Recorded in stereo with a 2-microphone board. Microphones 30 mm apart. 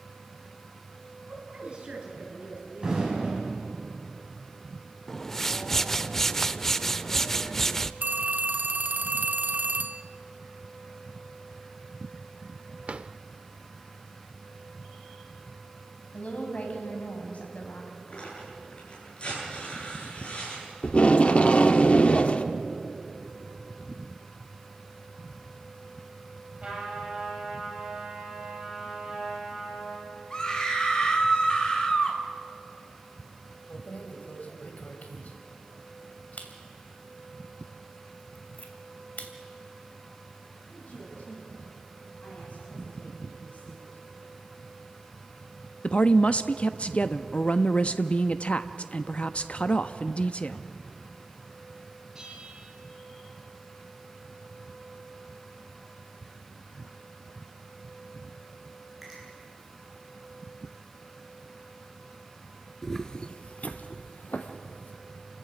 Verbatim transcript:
A little regular noise of the rock. The party must be kept together or run the risk of being attacked and perhaps cut off in detail.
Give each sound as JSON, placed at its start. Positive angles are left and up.
{"t": 1.3, "sound": "a woman speaking", "side_deg": -35, "distance_m": 9.0}
{"t": 2.8, "sound": "an explosion", "side_deg": -20, "distance_m": 6.5}
{"t": 5.1, "sound": "a whoosh", "side_deg": 15, "distance_m": 0.5}
{"t": 8.0, "sound": "a phone ringing", "side_deg": -70, "distance_m": 0.9}
{"t": 12.9, "sound": "a drawer", "side_deg": -40, "distance_m": 0.7}
{"t": 16.1, "sound": "a woman speaking", "side_deg": 50, "distance_m": 4.5}
{"t": 18.1, "sound": "tearing paper", "side_deg": 35, "distance_m": 8.5}
{"t": 20.8, "sound": "tape being pulled", "side_deg": 45, "distance_m": 1.1}
{"t": 26.6, "sound": "a trumpet", "side_deg": -40, "distance_m": 9.0}
{"t": 30.3, "sound": "a scream", "side_deg": 25, "distance_m": 4.0}
{"t": 33.7, "sound": "keys jangling", "side_deg": 55, "distance_m": 2.5}
{"t": 40.7, "sound": "a woman speaking", "side_deg": 55, "distance_m": 6.5}
{"t": 45.8, "sound": "a woman speaking", "side_deg": 40, "distance_m": 0.5}
{"t": 52.1, "sound": "a bell", "side_deg": -15, "distance_m": 6.5}
{"t": 59.0, "sound": "a finger snap", "side_deg": -5, "distance_m": 9.0}
{"t": 62.8, "sound": "footsteps", "side_deg": 10, "distance_m": 0.7}